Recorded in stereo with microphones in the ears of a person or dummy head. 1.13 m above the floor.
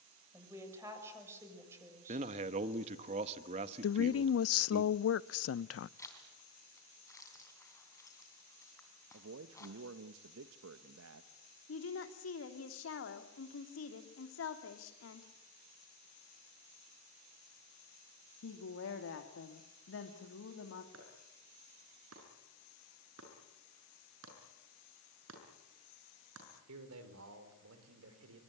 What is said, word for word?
and we attach our signatures. Then I had only to cross a grassy field. The reading was slow work sometimes. A voyage from New Orleans to Vicksburg and back. You do not see that he is shallow and conceited and selfish and... He glared at them, then threw them up. Here they lolled, blinking their hideous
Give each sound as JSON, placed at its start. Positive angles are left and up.
{"t": 0.3, "sound": "a woman speaking", "side_deg": -10, "distance_m": 6.5}
{"t": 2.1, "sound": "a man speaking", "side_deg": -35, "distance_m": 1.4}
{"t": 3.8, "sound": "a woman speaking", "side_deg": 70, "distance_m": 0.6}
{"t": 6.0, "sound": "a zipper", "side_deg": 15, "distance_m": 3.5}
{"t": 9.1, "sound": "a man speaking", "side_deg": -70, "distance_m": 0.9}
{"t": 11.7, "sound": "a woman speaking", "side_deg": 70, "distance_m": 2.5}
{"t": 18.4, "sound": "a woman speaking", "side_deg": 80, "distance_m": 2.5}
{"t": 20.9, "sound": "chopping", "side_deg": -85, "distance_m": 6.5}
{"t": 26.7, "sound": "a man speaking", "side_deg": -85, "distance_m": 4.0}